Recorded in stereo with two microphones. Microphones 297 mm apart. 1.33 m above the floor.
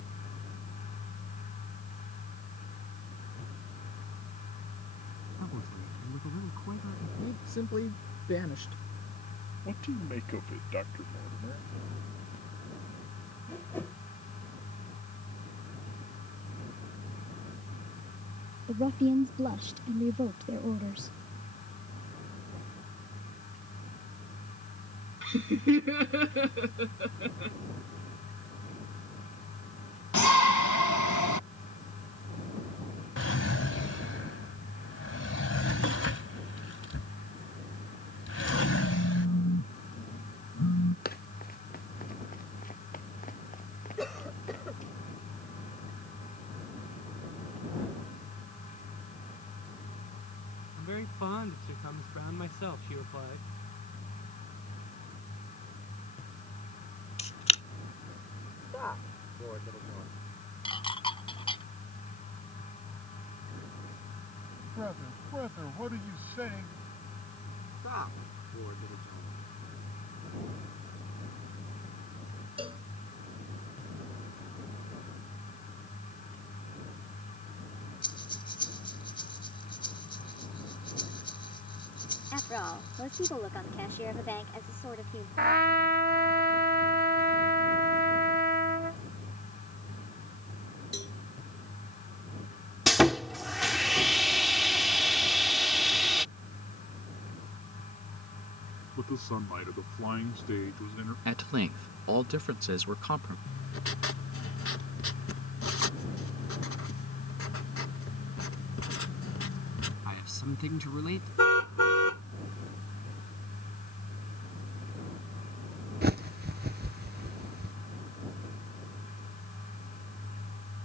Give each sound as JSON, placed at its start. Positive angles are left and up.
{"t": 5.4, "sound": "a man speaking", "side_deg": 65}
{"t": 7.2, "sound": "a woman speaking", "side_deg": 45}
{"t": 9.7, "sound": "a man speaking", "side_deg": 30}
{"t": 13.5, "sound": "a whoosh", "side_deg": 5}
{"t": 18.7, "sound": "a woman speaking", "side_deg": -25}
{"t": 25.2, "sound": "laughter", "side_deg": -40}
{"t": 30.1, "sound": "a shout", "side_deg": 75}
{"t": 33.2, "sound": "a drawer", "side_deg": 50}
{"t": 38.7, "sound": "a phone buzzing", "side_deg": 80}
{"t": 41.0, "sound": "running footsteps", "side_deg": 30}
{"t": 44.0, "sound": "a cough", "side_deg": 0}
{"t": 50.8, "sound": "a man speaking", "side_deg": 70}
{"t": 57.2, "sound": "a camera shutter", "side_deg": 20}
{"t": 58.7, "sound": "a man speaking", "side_deg": 5}
{"t": 60.6, "sound": "dishes clattering", "side_deg": 15}
{"t": 64.8, "sound": "a man speaking", "side_deg": -5}
{"t": 67.8, "sound": "a man speaking", "side_deg": 70}
{"t": 72.6, "sound": "a cowbell", "side_deg": -15}
{"t": 78.0, "sound": "breathing", "side_deg": 15}
{"t": 82.3, "sound": "a woman speaking", "side_deg": 5}
{"t": 85.4, "sound": "a trumpet", "side_deg": -30}
{"t": 90.9, "sound": "a cowbell", "side_deg": 35}
{"t": 92.9, "sound": "sawing", "side_deg": 0}
{"t": 99.0, "sound": "a man speaking", "side_deg": 70}
{"t": 101.2, "sound": "a man speaking", "side_deg": -60}
{"t": 103.5, "sound": "writing", "side_deg": 45}
{"t": 110.0, "sound": "a man speaking", "side_deg": 65}
{"t": 111.4, "sound": "a car horn", "side_deg": 80}
{"t": 116.0, "sound": "a bird", "side_deg": -35}